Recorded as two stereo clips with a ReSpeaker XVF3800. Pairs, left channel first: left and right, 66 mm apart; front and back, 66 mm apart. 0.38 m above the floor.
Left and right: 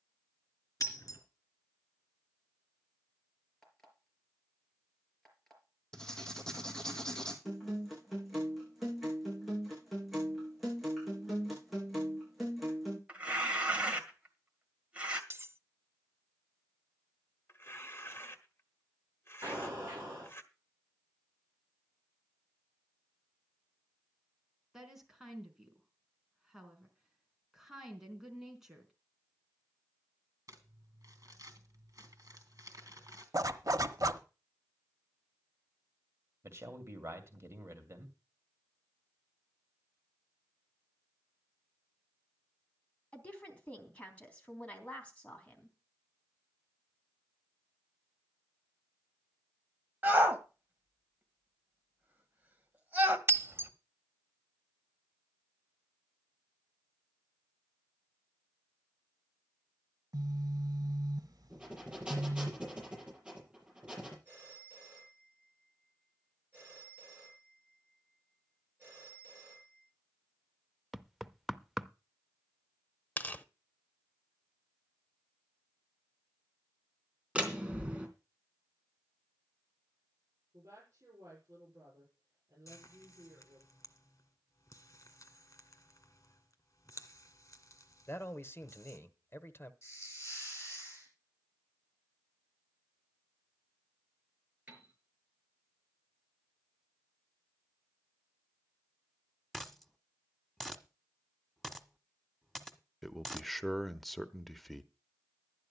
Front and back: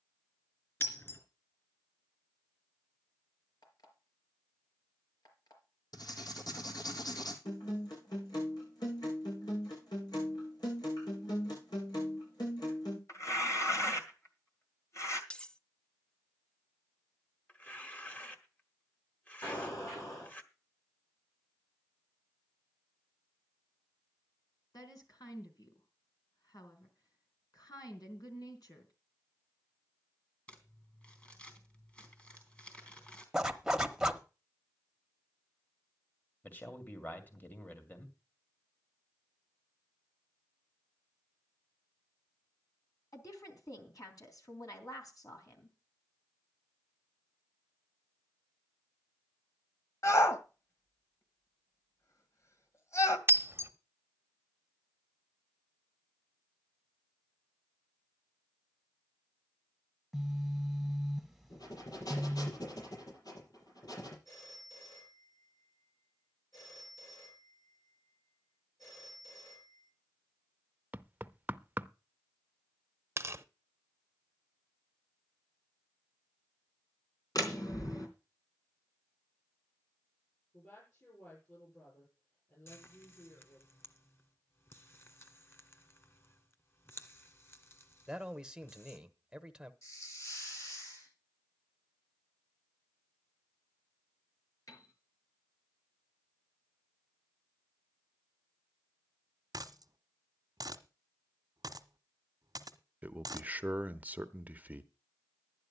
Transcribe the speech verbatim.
That is kind of you, however. Kind and good-natured. But shall we be right in getting rid of them? A different thing, Countess, from when I last saw him. Ah! Ah! Go back to your wife, little brother, and let me hear what... That always seemed to me, every time... It will be sure and certain defeat.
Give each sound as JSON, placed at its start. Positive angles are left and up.
{"t": 0.8, "sound": "breaking glass", "azimuth_deg": 55, "distance_m": 3.0}
{"t": 3.6, "sound": "an alarm clock", "azimuth_deg": 5, "distance_m": 4.5}
{"t": 5.9, "sound": "writing", "azimuth_deg": 10, "distance_m": 2.5}
{"t": 7.5, "sound": "a guitar", "azimuth_deg": -5, "distance_m": 8.0}
{"t": 13.1, "sound": "tearing paper", "azimuth_deg": -25, "distance_m": 2.0}
{"t": 15.3, "sound": "cutlery clinking", "azimuth_deg": -70, "distance_m": 0.6}
{"t": 17.5, "sound": "tearing paper", "azimuth_deg": 55, "distance_m": 1.4}
{"t": 19.4, "sound": "an explosion", "azimuth_deg": -30, "distance_m": 10.0}
{"t": 24.7, "sound": "a woman speaking", "azimuth_deg": -10, "distance_m": 4.0}
{"t": 30.5, "sound": "crumpling", "azimuth_deg": -65, "distance_m": 3.5}
{"t": 33.3, "sound": "a zipper", "azimuth_deg": -100, "distance_m": 1.1}
{"t": 36.4, "sound": "a man speaking", "azimuth_deg": -55, "distance_m": 2.0}
{"t": 43.1, "sound": "a woman speaking", "azimuth_deg": 20, "distance_m": 3.5}
{"t": 50.0, "sound": "a shout", "azimuth_deg": -30, "distance_m": 2.0}
{"t": 53.3, "sound": "breaking glass", "azimuth_deg": -135, "distance_m": 1.0}
{"t": 60.1, "sound": "a phone buzzing", "azimuth_deg": -90, "distance_m": 1.6}
{"t": 61.5, "sound": "breathing", "azimuth_deg": -15, "distance_m": 6.0}
{"t": 64.2, "sound": "a phone ringing", "azimuth_deg": -30, "distance_m": 5.5}
{"t": 70.9, "sound": "knocking", "azimuth_deg": 180, "distance_m": 0.5}
{"t": 73.2, "sound": "tearing paper", "azimuth_deg": 145, "distance_m": 0.7}
{"t": 77.3, "sound": "a door slam", "azimuth_deg": -20, "distance_m": 3.5}
{"t": 80.5, "sound": "a woman speaking", "azimuth_deg": -40, "distance_m": 8.0}
{"t": 82.7, "sound": "frying", "azimuth_deg": 50, "distance_m": 1.8}
{"t": 88.1, "sound": "a man speaking", "azimuth_deg": 110, "distance_m": 1.0}
{"t": 89.8, "sound": "a hiss", "azimuth_deg": 35, "distance_m": 5.5}
{"t": 94.7, "sound": "a piano", "azimuth_deg": -25, "distance_m": 5.0}
{"t": 99.5, "sound": "a dropped coin", "azimuth_deg": 175, "distance_m": 1.1}
{"t": 103.0, "sound": "a man speaking", "azimuth_deg": 175, "distance_m": 0.8}